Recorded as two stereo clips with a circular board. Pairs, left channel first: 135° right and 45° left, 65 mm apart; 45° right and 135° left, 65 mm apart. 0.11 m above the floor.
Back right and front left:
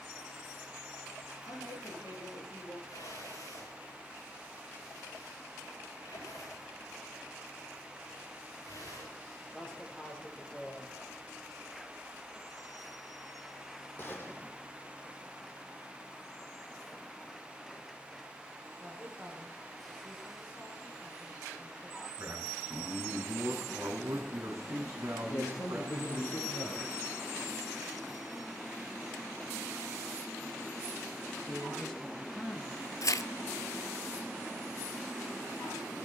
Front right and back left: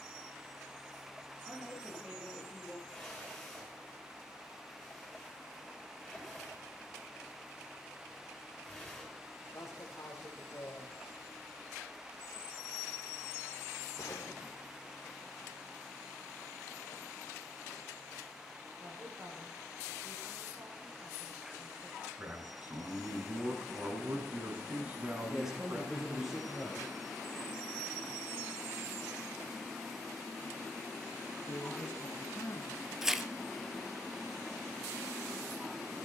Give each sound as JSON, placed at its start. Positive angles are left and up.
{"t": 1.4, "sound": "a woman speaking", "azimuth_deg": -160, "distance_m": 9.5}
{"t": 2.9, "sound": "a whoosh", "azimuth_deg": -130, "distance_m": 9.0}
{"t": 9.5, "sound": "a woman speaking", "azimuth_deg": -60, "distance_m": 3.0}
{"t": 14.0, "sound": "a gunshot", "azimuth_deg": -80, "distance_m": 2.0}
{"t": 18.8, "sound": "a woman speaking", "azimuth_deg": 105, "distance_m": 6.0}
{"t": 22.2, "sound": "a man speaking", "azimuth_deg": 80, "distance_m": 5.0}
{"t": 25.3, "sound": "a man speaking", "azimuth_deg": -140, "distance_m": 3.0}
{"t": 31.5, "sound": "a woman speaking", "azimuth_deg": -40, "distance_m": 2.0}
{"t": 33.0, "sound": "tearing paper", "azimuth_deg": -145, "distance_m": 0.7}